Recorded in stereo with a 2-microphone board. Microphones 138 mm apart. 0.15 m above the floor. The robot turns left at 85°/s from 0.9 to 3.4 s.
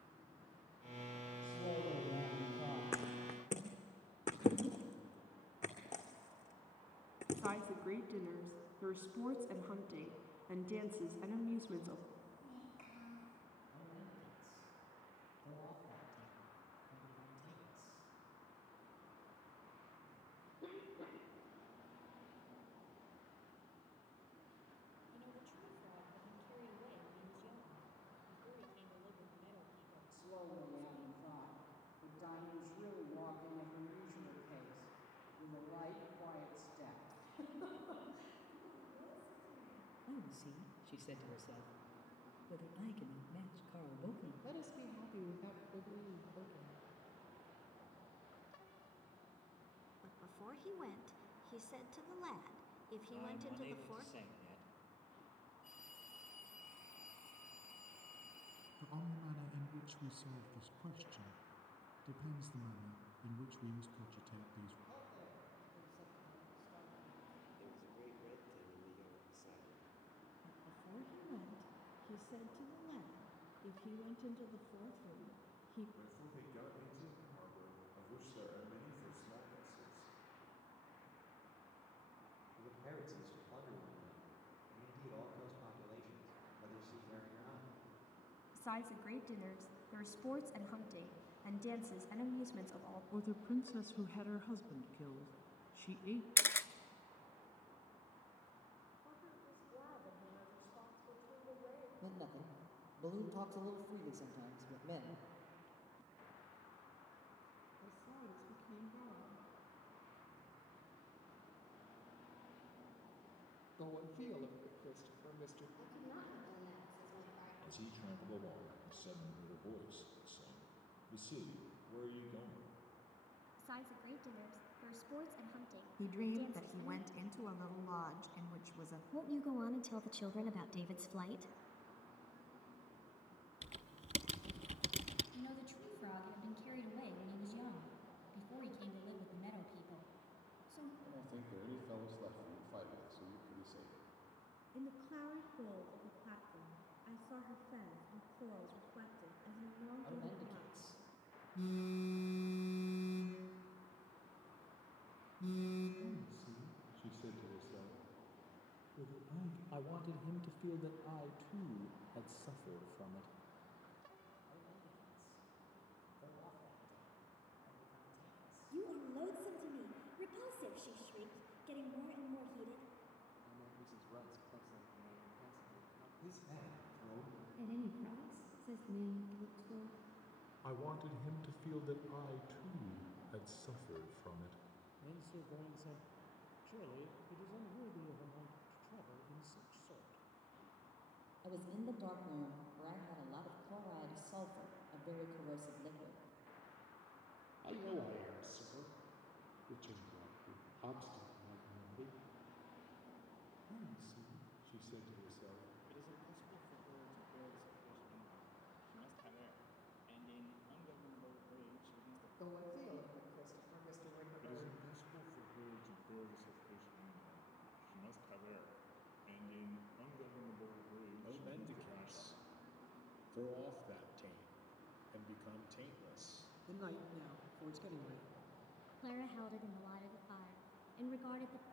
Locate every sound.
1.4 s a woman speaking: 110° left, 5.5 m; by 2.8 s 5° right, 5.5 m
2.9 s a thud: 20° left (ahead or behind), 1.9 m; by 7.6 s 60° left (ahead or behind), 1.9 m
7.3 s a woman speaking: 15° right (ahead or behind), 1.5 m
12.1 s a child speaking: 65° left (ahead or behind), 9 m
13.7 s a man speaking: 60° left (ahead or behind), 6 m
20.6 s a cough: 40° left (ahead or behind), 5.5 m
25.1 s a woman speaking: 55° right (ahead or behind), 4 m
30.1 s a woman speaking: 80° left, 7.5 m
37.1 s a giggle: 30° left (ahead or behind), 8 m
38.5 s a woman speaking: 55° right (ahead or behind), 9.5 m
40.1 s a man speaking: 65° left (ahead or behind), 3 m
44.4 s a woman speaking: 20° left (ahead or behind), 3.5 m
50.0 s a woman speaking: 5° right (ahead or behind), 1.2 m
53.1 s a man speaking: 65° left (ahead or behind), 3.5 m
55.6 s a phone ringing: 65° left (ahead or behind), 4 m
58.8 s a man speaking: 40° right (ahead or behind), 1.7 m
64.9 s a man speaking: 30° left (ahead or behind), 7 m
67.6 s a man speaking: 65° left (ahead or behind), 4.5 m
70.4 s a woman speaking: 55° left (ahead or behind), 2 m
76.0 s a man speaking: 45° left (ahead or behind), 8.5 m
82.6 s a man speaking: 5° left (ahead or behind), 6.5 m
88.5 s a woman speaking: 20° left (ahead or behind), 1.5 m
93.1 s a woman speaking: 15° left (ahead or behind), 1.1 m
96.4 s a camera shutter: 15° left (ahead or behind), 0.5 m
99.0 s a woman speaking: 10° left (ahead or behind), 7.5 m
102.0 s a man speaking: 25° right (ahead or behind), 3.5 m
107.8 s a woman speaking: 50° left (ahead or behind), 3 m
113.8 s a woman speaking: 60° left (ahead or behind), 3.5 m
115.8 s a woman speaking: 75° left (ahead or behind), 6.5 m
117.6 s a man speaking: 35° left (ahead or behind), 4.5 m
123.6 s a woman speaking: 25° right (ahead or behind), 1.8 m
126.0 s a woman speaking: 20° left (ahead or behind), 1.5 m
129.1 s a woman speaking: 10° left (ahead or behind), 1.0 m
133.6 s typing on a keyboard: 60° right (ahead or behind), 0.6 m
135.3 s a woman speaking: 45° left (ahead or behind), 3 m
141.0 s a man speaking: 30° right (ahead or behind), 5.5 m
144.7 s a woman speaking: 30° right (ahead or behind), 2.5 m
150.0 s a man speaking: 35° left (ahead or behind), 6.5 m
151.6 s a phone buzzing: 55° left (ahead or behind), 4 m
156.0 s a man speaking: 45° left (ahead or behind), 3.5 m
159.7 s a man speaking: 40° left (ahead or behind), 2.5 m
164.5 s a man speaking: 45° left (ahead or behind), 7 m
168.7 s a woman speaking: 40° right (ahead or behind), 4 m
173.4 s a man speaking: 10° right (ahead or behind), 5 m
176.2 s a man speaking: 45° left (ahead or behind), 7 m
177.6 s a woman speaking: 10° right (ahead or behind), 3.5 m
180.6 s a man speaking: 30° left (ahead or behind), 2 m
185.0 s a man speaking: 40° left (ahead or behind), 3.5 m
191.4 s a woman speaking: 30° right (ahead or behind), 3.5 m
197.6 s a man speaking: 45° right (ahead or behind), 3 m
203.7 s a man speaking: 30° left (ahead or behind), 5 m
205.9 s a man speaking: 70° left (ahead or behind), 3.5 m
212.4 s a woman speaking: 65° left (ahead or behind), 6.5 m
214.4 s a man speaking: 50° left (ahead or behind), 3.5 m
221.2 s a man speaking: 30° right (ahead or behind), 3 m
226.7 s a man speaking: 25° right (ahead or behind), 2 m
229.0 s a woman speaking: 40° left (ahead or behind), 1.9 m